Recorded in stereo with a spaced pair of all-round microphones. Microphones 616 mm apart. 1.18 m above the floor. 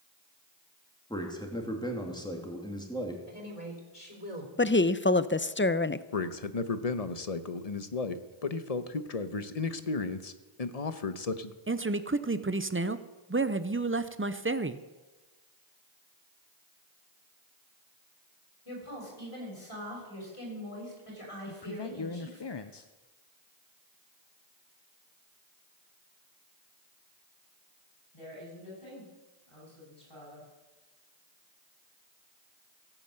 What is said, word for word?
Briggs had never been on a cycle in his life. At any rate, she will. But he, full of the stir and... Briggs had never been on a cycle in his life, but he felt Hoopdriver's inexperience and offered such... Answer me quickly, pretty snail. Where have you left my fairy? Your pulse even and soft, your skin moist, but your eyes... Prevent your interference. There isn't a thing, answered his father.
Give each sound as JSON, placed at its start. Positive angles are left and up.
{"t": 1.1, "sound": "a man speaking", "side_deg": 5, "distance_m": 2.5}
{"t": 3.3, "sound": "a woman speaking", "side_deg": 85, "distance_m": 4.0}
{"t": 4.6, "sound": "a woman speaking", "side_deg": 20, "distance_m": 0.5}
{"t": 6.1, "sound": "a man speaking", "side_deg": 75, "distance_m": 1.0}
{"t": 11.7, "sound": "a man speaking", "side_deg": -20, "distance_m": 0.6}
{"t": 18.6, "sound": "a woman speaking", "side_deg": 55, "distance_m": 7.0}
{"t": 21.5, "sound": "a man speaking", "side_deg": 45, "distance_m": 0.6}
{"t": 28.1, "sound": "a woman speaking", "side_deg": 55, "distance_m": 8.5}